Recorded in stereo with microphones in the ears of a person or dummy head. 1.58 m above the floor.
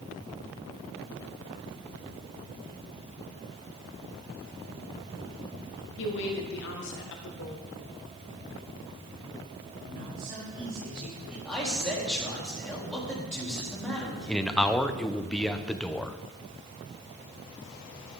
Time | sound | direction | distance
6.0 | a woman speaking | 65° left (ahead or behind) | 1.7 m
9.8 | a man speaking | 55° right (ahead or behind) | 4.5 m
11.4 | a man speaking | 5° left (ahead or behind) | 3 m
14.3 | a man speaking | 5° left (ahead or behind) | 0.6 m